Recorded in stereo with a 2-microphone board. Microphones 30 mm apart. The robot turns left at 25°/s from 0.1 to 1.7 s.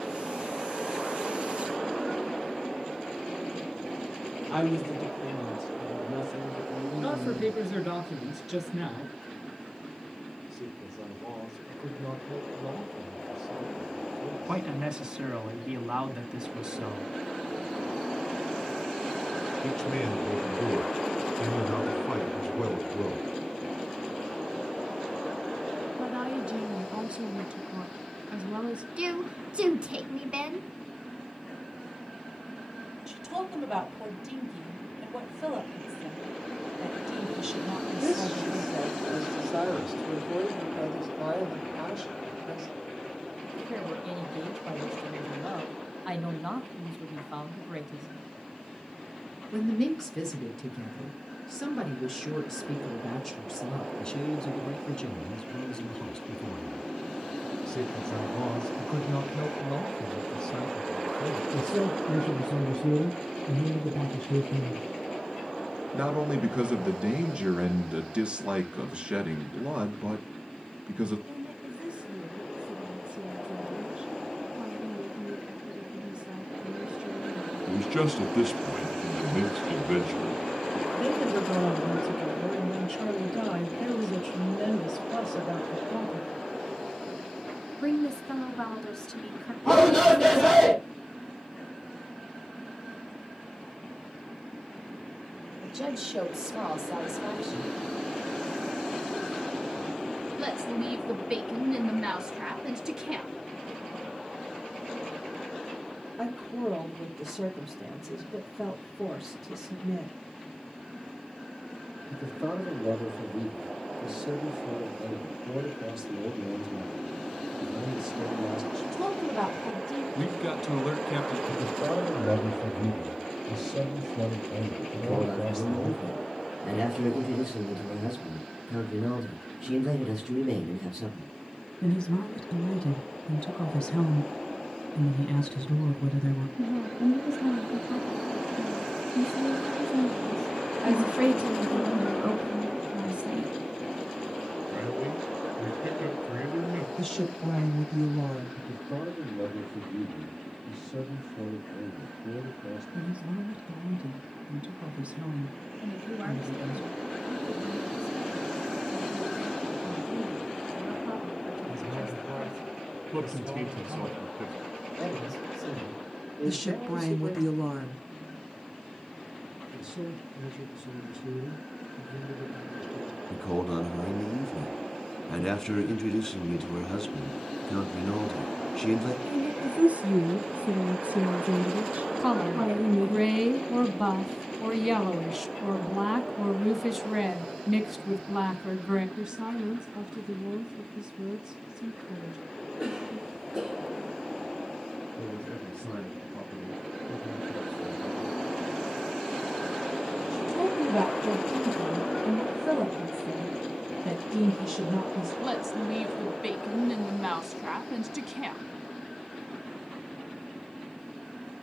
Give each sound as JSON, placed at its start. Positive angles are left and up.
{"t": 4.5, "sound": "a woman speaking", "side_deg": 5, "distance_m": 4.0}
{"t": 7.0, "sound": "a man speaking", "side_deg": -5, "distance_m": 3.0}
{"t": 10.5, "sound": "a man speaking", "side_deg": 5, "distance_m": 4.5}
{"t": 14.5, "sound": "a man speaking", "side_deg": -25, "distance_m": 1.5}
{"t": 19.6, "sound": "a man speaking", "side_deg": 20, "distance_m": 2.0}
{"t": 26.0, "sound": "a woman speaking", "side_deg": -40, "distance_m": 1.5}
{"t": 29.0, "sound": "a woman speaking", "side_deg": -35, "distance_m": 1.5}
{"t": 33.1, "sound": "a woman speaking", "side_deg": -10, "distance_m": 5.0}
{"t": 38.0, "sound": "a woman speaking", "side_deg": 0, "distance_m": 6.5}
{"t": 43.5, "sound": "a woman speaking", "side_deg": -20, "distance_m": 1.4}
{"t": 49.5, "sound": "a woman speaking", "side_deg": 10, "distance_m": 3.0}
{"t": 54.0, "sound": "a man speaking", "side_deg": 25, "distance_m": 1.4}
{"t": 57.7, "sound": "a man speaking", "side_deg": 25, "distance_m": 2.0}
{"t": 61.5, "sound": "a man speaking", "side_deg": 25, "distance_m": 3.0}
{"t": 65.9, "sound": "a man speaking", "side_deg": -35, "distance_m": 2.5}
{"t": 71.3, "sound": "a woman speaking", "side_deg": -35, "distance_m": 2.5}
{"t": 77.7, "sound": "a man speaking", "side_deg": -5, "distance_m": 1.4}
{"t": 80.9, "sound": "a woman speaking", "side_deg": 15, "distance_m": 4.0}
{"t": 87.8, "sound": "a woman speaking", "side_deg": 15, "distance_m": 1.5}
{"t": 89.6, "sound": "a shout", "side_deg": 20, "distance_m": 6.0}
{"t": 95.6, "sound": "a woman speaking", "side_deg": -5, "distance_m": 6.0}
{"t": 100.4, "sound": "a woman speaking", "side_deg": -20, "distance_m": 3.5}
{"t": 106.2, "sound": "a woman speaking", "side_deg": 0, "distance_m": 4.0}
{"t": 112.1, "sound": "a man speaking", "side_deg": -5, "distance_m": 4.5}
{"t": 118.7, "sound": "a woman speaking", "side_deg": 10, "distance_m": 5.5}
{"t": 120.2, "sound": "a man speaking", "side_deg": -5, "distance_m": 1.2}
{"t": 121.5, "sound": "a man speaking", "side_deg": 10, "distance_m": 6.5}
{"t": 124.9, "sound": "a man speaking", "side_deg": 5, "distance_m": 3.5}
{"t": 131.8, "sound": "a woman speaking", "side_deg": 30, "distance_m": 2.0}
{"t": 136.6, "sound": "a woman speaking", "side_deg": 20, "distance_m": 5.5}
{"t": 140.8, "sound": "a woman speaking", "side_deg": -35, "distance_m": 1.6}
{"t": 144.7, "sound": "a man speaking", "side_deg": -60, "distance_m": 3.0}
{"t": 147.0, "sound": "a woman speaking", "side_deg": 15, "distance_m": 4.5}
{"t": 148.6, "sound": "a man speaking", "side_deg": -5, "distance_m": 4.5}
{"t": 152.9, "sound": "a woman speaking", "side_deg": -45, "distance_m": 2.5}
{"t": 155.8, "sound": "a woman speaking", "side_deg": -25, "distance_m": 3.0}
{"t": 161.7, "sound": "a man speaking", "side_deg": 10, "distance_m": 4.0}
{"t": 163.1, "sound": "a man speaking", "side_deg": -30, "distance_m": 1.5}
{"t": 165.0, "sound": "a man speaking", "side_deg": 5, "distance_m": 6.5}
{"t": 166.4, "sound": "a woman speaking", "side_deg": 0, "distance_m": 1.7}
{"t": 169.7, "sound": "a man speaking", "side_deg": -10, "distance_m": 5.0}
{"t": 173.3, "sound": "a man speaking", "side_deg": 15, "distance_m": 1.2}
{"t": 179.2, "sound": "a woman speaking", "side_deg": -50, "distance_m": 2.5}
{"t": 182.2, "sound": "a woman speaking", "side_deg": -5, "distance_m": 1.3}
{"t": 189.2, "sound": "a woman speaking", "side_deg": -25, "distance_m": 1.5}
{"t": 192.8, "sound": "a cough", "side_deg": -20, "distance_m": 3.0}
{"t": 195.2, "sound": "a man speaking", "side_deg": 30, "distance_m": 2.5}
{"t": 200.3, "sound": "a woman speaking", "side_deg": -10, "distance_m": 3.5}
{"t": 205.4, "sound": "a woman speaking", "side_deg": -10, "distance_m": 1.1}